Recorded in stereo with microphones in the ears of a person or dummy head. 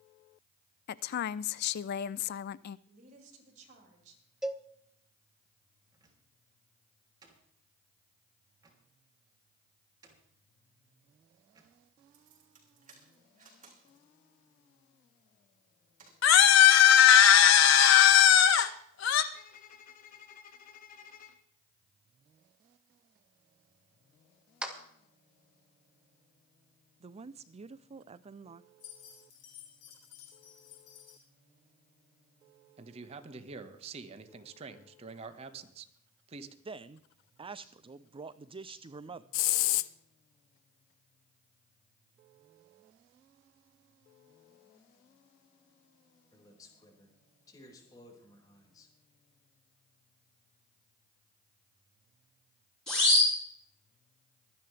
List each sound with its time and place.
0.9 s a woman speaking: 55° left (ahead or behind), 0.5 m
2.9 s a woman speaking: 45° right (ahead or behind), 6 m
4.4 s a cowbell: 5° right (ahead or behind), 0.9 m
5.9 s a cupboard door: 25° right (ahead or behind), 3 m
12.1 s keys jangling: 45° right (ahead or behind), 3 m
16.2 s a scream: 70° left (ahead or behind), 1.4 m
19.3 s a violin: 50° left (ahead or behind), 1.3 m
24.6 s a clap: 5° right (ahead or behind), 2 m
27.0 s a woman speaking: 35° right (ahead or behind), 0.6 m
28.8 s keys jangling: 50° left (ahead or behind), 4.5 m
32.8 s a man speaking: 35° right (ahead or behind), 1.6 m
36.6 s a man speaking: 25° right (ahead or behind), 0.7 m
39.3 s a hiss: 70° left (ahead or behind), 0.7 m
46.3 s a man speaking: 20° left (ahead or behind), 6 m
52.9 s a siren: 5° left (ahead or behind), 5 m